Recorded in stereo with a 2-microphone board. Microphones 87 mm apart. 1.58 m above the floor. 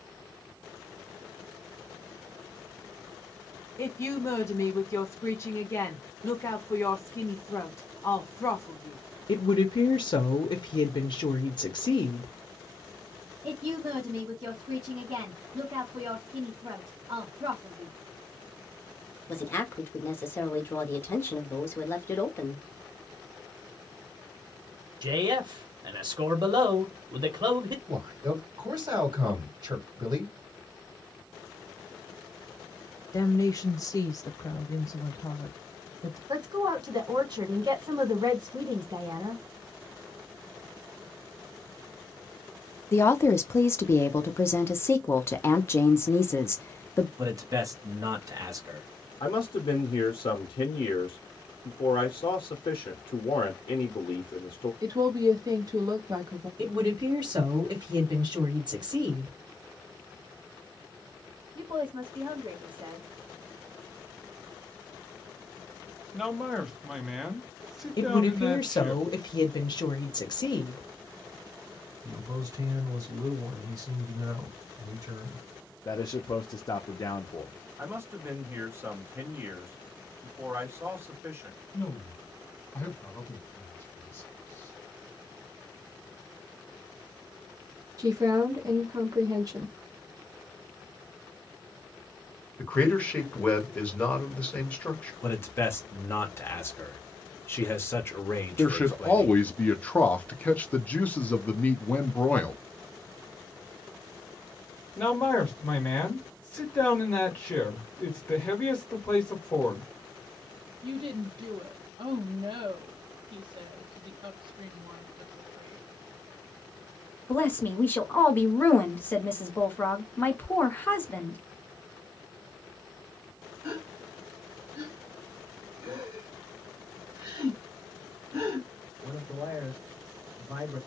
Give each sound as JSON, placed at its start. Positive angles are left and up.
{"t": 3.8, "sound": "a woman speaking", "side_deg": 35, "distance_m": 0.7}
{"t": 9.3, "sound": "a woman speaking", "side_deg": 60, "distance_m": 0.6}
{"t": 13.4, "sound": "a woman speaking", "side_deg": -45, "distance_m": 1.1}
{"t": 19.3, "sound": "a woman speaking", "side_deg": 25, "distance_m": 0.8}
{"t": 25.0, "sound": "a man speaking", "side_deg": -60, "distance_m": 1.0}
{"t": 27.9, "sound": "a man speaking", "side_deg": -50, "distance_m": 1.5}
{"t": 33.1, "sound": "a woman speaking", "side_deg": 40, "distance_m": 0.8}
{"t": 36.3, "sound": "a woman speaking", "side_deg": -60, "distance_m": 1.2}
{"t": 42.9, "sound": "a woman speaking", "side_deg": 30, "distance_m": 0.5}
{"t": 47.2, "sound": "a man speaking", "side_deg": -40, "distance_m": 0.8}
{"t": 49.2, "sound": "a man speaking", "side_deg": 75, "distance_m": 0.6}
{"t": 54.8, "sound": "a woman speaking", "side_deg": -45, "distance_m": 0.8}
{"t": 56.6, "sound": "a woman speaking", "side_deg": -55, "distance_m": 1.4}
{"t": 61.5, "sound": "a woman speaking", "side_deg": -65, "distance_m": 1.2}
{"t": 66.1, "sound": "a man speaking", "side_deg": -5, "distance_m": 0.8}
{"t": 68.0, "sound": "a woman speaking", "side_deg": 55, "distance_m": 0.7}
{"t": 72.0, "sound": "a man speaking", "side_deg": -40, "distance_m": 1.6}
{"t": 75.8, "sound": "a man speaking", "side_deg": 40, "distance_m": 0.5}
{"t": 77.8, "sound": "a man speaking", "side_deg": -30, "distance_m": 1.1}
{"t": 81.7, "sound": "a man speaking", "side_deg": 20, "distance_m": 1.4}
{"t": 88.0, "sound": "a woman speaking", "side_deg": -45, "distance_m": 0.6}
{"t": 92.6, "sound": "a man speaking", "side_deg": 15, "distance_m": 1.1}
{"t": 95.2, "sound": "a man speaking", "side_deg": 30, "distance_m": 0.7}
{"t": 98.6, "sound": "a man speaking", "side_deg": 20, "distance_m": 0.6}
{"t": 105.0, "sound": "a man speaking", "side_deg": 15, "distance_m": 1.1}
{"t": 110.8, "sound": "a woman speaking", "side_deg": -65, "distance_m": 0.9}
{"t": 117.3, "sound": "a woman speaking", "side_deg": 25, "distance_m": 0.9}
{"t": 123.6, "sound": "a gasp", "side_deg": -30, "distance_m": 1.3}
{"t": 129.0, "sound": "a man speaking", "side_deg": -35, "distance_m": 1.1}